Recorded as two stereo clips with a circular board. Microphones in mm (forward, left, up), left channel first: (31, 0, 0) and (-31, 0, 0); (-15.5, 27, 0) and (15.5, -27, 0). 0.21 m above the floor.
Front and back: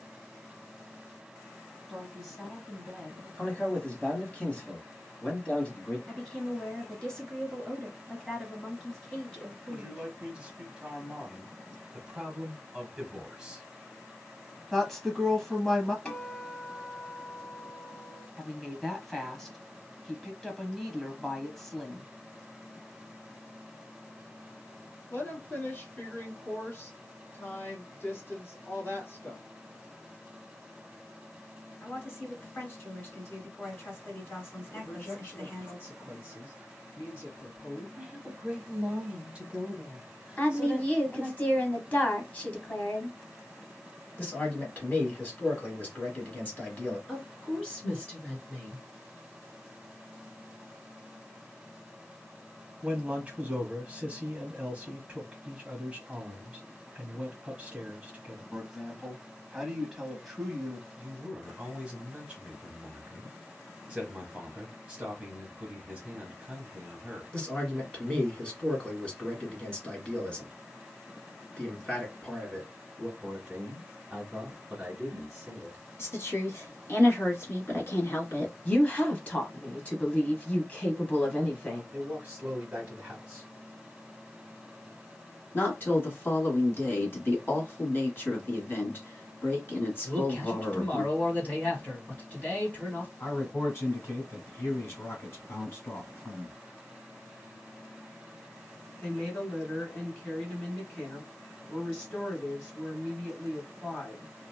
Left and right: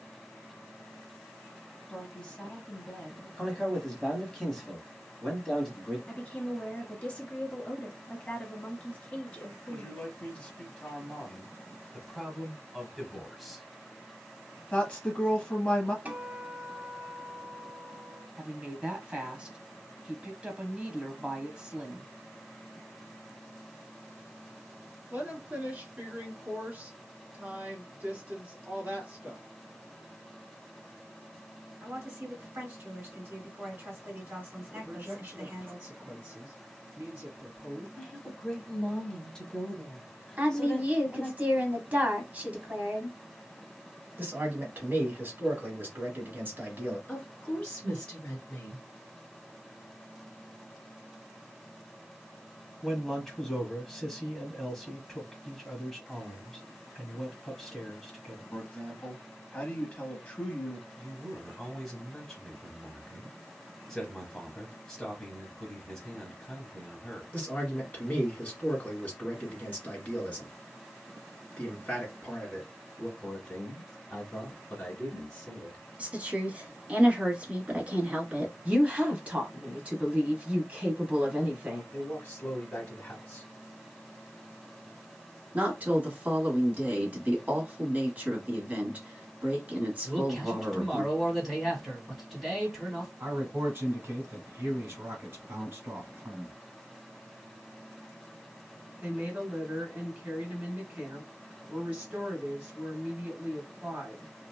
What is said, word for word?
Dorothy sat up in bed. Honecker, with his band of kinsfolk, went down to the bridge. I became aware of a disagreeable odor, like that of a monkey's cage in food. Would you like me to speak to Armand? The problem of divorce. That's the girl from my mo- Having made that fast, he picked up a needler by its sling. Let him finish figuring force, time, distance, all that stuff. I want to see what the French tuners can do before I trust Lady Jocelyn's necklace into the hands of consequences means that propose. I have a great longing to go there. Only so you can steer in the dark, she declared. This argument to me, historically, was directed against ideal. Of course, Mister Redmayne. When lunch was over, Sissy and Elsie took each other's arms and went upstairs together. For example, how do you tell a true you? You were always a matchmaker, Margaret, said my father, stopping and putting his hand kindly on her. This argument to me, historically, was directed against idealism. The emphatic part of it. What poor thing? I thought, but I didn't say it. It's the truth, and it hurts me, but I can't help it. You have taught me to believe you capable of anything. They walked slowly back to the house. Not till the following day did the awful nature of the event break in its full horror. We'll catch it tomorrow or the day after, but today, turn off. Our reports indicate that Erie's rockets bounced off home. They made a litter and carried him into camp, where restoratives were immediately applied.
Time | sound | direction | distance
1.9 | a woman speaking | 95° left | 1.2 m
3.4 | a man speaking | 45° left | 1.2 m
6.1 | a woman speaking | 70° left | 1.2 m
9.7 | a man speaking | 145° left | 1.0 m
11.9 | a man speaking | 150° right | 0.9 m
14.7 | a woman speaking | 80° left | 1.0 m
16.1 | a guitar | 60° right | 0.8 m
18.4 | a woman speaking | 75° right | 0.9 m
25.1 | a woman speaking | 15° right | 1.6 m
31.8 | a woman speaking | 25° right | 1.9 m
34.7 | a man speaking | 25° right | 2 m
38.0 | a woman speaking | 170° left | 1.0 m
40.4 | a woman speaking | 35° right | 1.0 m
44.2 | a man speaking | 35° right | 1.5 m
47.1 | a woman speaking | 60° left | 1.7 m
52.8 | a man speaking | 160° right | 1.3 m
58.5 | a man speaking | 100° left | 1.0 m
61.0 | a man speaking | 175° right | 1.2 m
67.3 | a man speaking | 65° left | 1.5 m
73.2 | a man speaking | 130° left | 1.0 m
76.0 | a woman speaking | 5° right | 1.3 m
78.7 | a woman speaking | 30° right | 1.0 m
81.9 | a man speaking | 145° left | 1.2 m
85.5 | a woman speaking | 15° right | 1.4 m
90.0 | a man speaking | 30° left | 1.8 m
93.2 | a man speaking | 35° right | 1.8 m
99.0 | a woman speaking | 30° right | 1.5 m